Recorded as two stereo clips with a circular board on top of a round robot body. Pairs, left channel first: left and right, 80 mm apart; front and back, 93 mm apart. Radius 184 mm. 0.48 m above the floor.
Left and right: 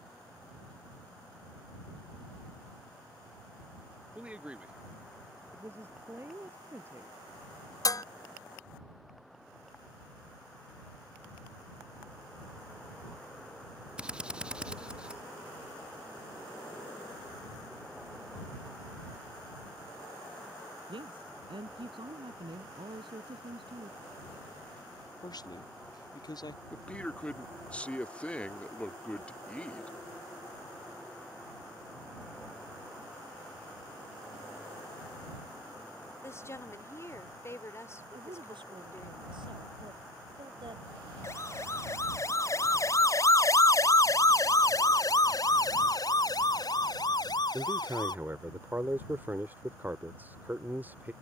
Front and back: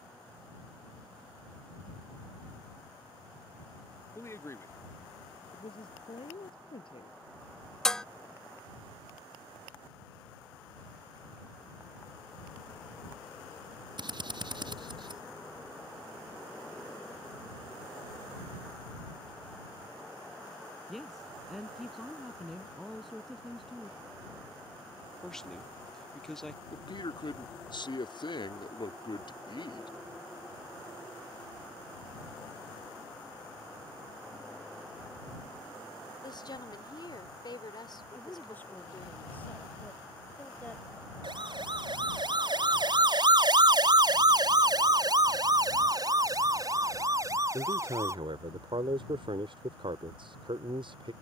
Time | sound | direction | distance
4.2 | a man speaking | 30° right | ?
5.5 | a woman speaking | 30° right | ?
7.8 | dishes clattering | 80° left | ?
14.0 | a drill | 165° right | ?
20.9 | a woman speaking | 90° right | ?
25.2 | a man speaking | 85° left | ?
26.7 | a man speaking | 15° left | ?
36.2 | a woman speaking | 35° left | ?
38.1 | a woman speaking | 70° right | ?
41.2 | a siren | 145° left | ?
47.5 | a man speaking | 155° right | ?